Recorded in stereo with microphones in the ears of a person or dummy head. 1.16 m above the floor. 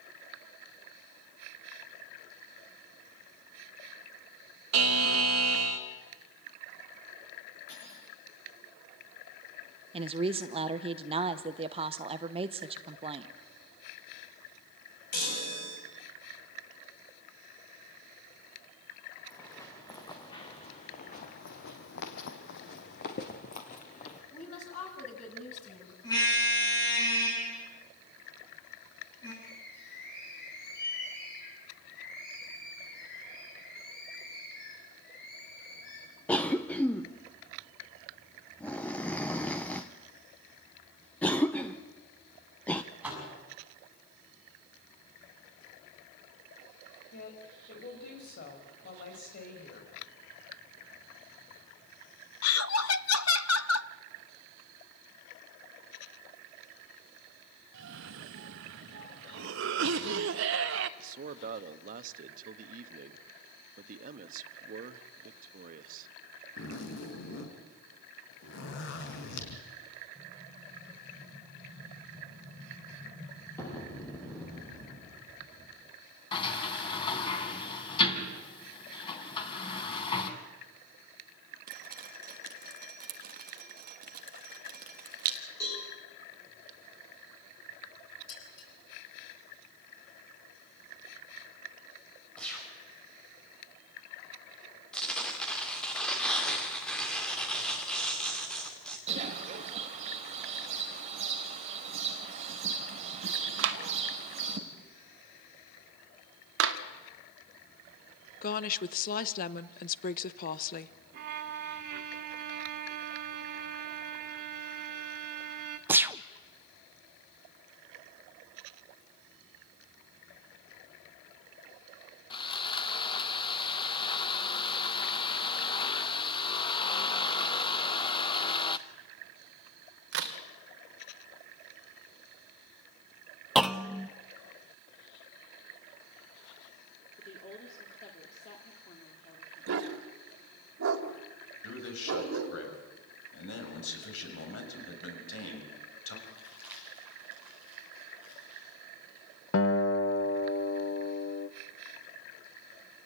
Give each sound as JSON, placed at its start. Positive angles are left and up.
{"t": 4.7, "sound": "a buzzer", "side_deg": -75, "distance_m": 1.5}
{"t": 7.7, "sound": "cutlery clinking", "side_deg": 85, "distance_m": 10.0}
{"t": 9.9, "sound": "a woman speaking", "side_deg": -25, "distance_m": 0.9}
{"t": 15.1, "sound": "a chime", "side_deg": 45, "distance_m": 4.5}
{"t": 19.3, "sound": "footsteps", "side_deg": 15, "distance_m": 4.5}
{"t": 24.3, "sound": "a woman speaking", "side_deg": 40, "distance_m": 7.0}
{"t": 26.0, "sound": "a car horn", "side_deg": 20, "distance_m": 7.5}
{"t": 29.4, "sound": "a bird", "side_deg": 60, "distance_m": 6.5}
{"t": 36.3, "sound": "a cough", "side_deg": 10, "distance_m": 0.7}
{"t": 43.0, "sound": "a door slam", "side_deg": -5, "distance_m": 6.5}
{"t": 47.1, "sound": "a woman speaking", "side_deg": 50, "distance_m": 5.0}
{"t": 52.4, "sound": "laughter", "side_deg": 85, "distance_m": 0.6}
{"t": 57.7, "sound": "a cough", "side_deg": -65, "distance_m": 1.2}
{"t": 61.0, "sound": "a man speaking", "side_deg": -45, "distance_m": 1.2}
{"t": 66.6, "sound": "a zipper", "side_deg": 65, "distance_m": 4.0}
{"t": 70.2, "sound": "an explosion", "side_deg": 15, "distance_m": 9.0}
{"t": 76.3, "sound": "a sliding door", "side_deg": 30, "distance_m": 3.5}
{"t": 81.7, "sound": "dripping", "side_deg": -45, "distance_m": 1.4}
{"t": 85.6, "sound": "a cowbell", "side_deg": 55, "distance_m": 8.5}
{"t": 88.3, "sound": "dishes clattering", "side_deg": 60, "distance_m": 9.0}
{"t": 92.4, "sound": "a gunshot", "side_deg": 5, "distance_m": 5.5}
{"t": 94.9, "sound": "tearing paper", "side_deg": 5, "distance_m": 2.5}
{"t": 99.1, "sound": "a bird", "side_deg": -35, "distance_m": 1.5}
{"t": 103.6, "sound": "a clap", "side_deg": -75, "distance_m": 1.5}
{"t": 108.4, "sound": "a woman speaking", "side_deg": 45, "distance_m": 1.0}
{"t": 111.1, "sound": "a violin", "side_deg": -50, "distance_m": 1.3}
{"t": 115.9, "sound": "a gunshot", "side_deg": -10, "distance_m": 0.5}
{"t": 122.3, "sound": "sawing", "side_deg": 25, "distance_m": 0.7}
{"t": 130.1, "sound": "a crack", "side_deg": -65, "distance_m": 2.0}
{"t": 133.6, "sound": "a clunk", "side_deg": 0, "distance_m": 0.7}
{"t": 137.2, "sound": "a woman speaking", "side_deg": 35, "distance_m": 3.0}
{"t": 139.7, "sound": "a dog barking", "side_deg": -75, "distance_m": 2.0}
{"t": 141.6, "sound": "a man speaking", "side_deg": 80, "distance_m": 5.5}
{"t": 146.3, "sound": "crumpling", "side_deg": -5, "distance_m": 8.0}
{"t": 149.5, "sound": "a guitar", "side_deg": 60, "distance_m": 1.1}